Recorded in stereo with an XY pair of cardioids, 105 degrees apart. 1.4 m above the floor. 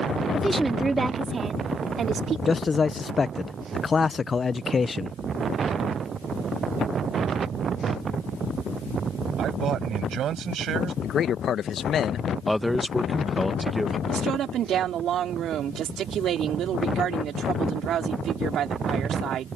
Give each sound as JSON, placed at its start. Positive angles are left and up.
{"t": 0.3, "sound": "a woman speaking", "azimuth_deg": -15}
{"t": 2.5, "sound": "a man speaking", "azimuth_deg": 30}
{"t": 9.4, "sound": "a man speaking", "azimuth_deg": -65}
{"t": 11.0, "sound": "a man speaking", "azimuth_deg": 55}
{"t": 12.5, "sound": "a man speaking", "azimuth_deg": 5}
{"t": 14.1, "sound": "a woman speaking", "azimuth_deg": -70}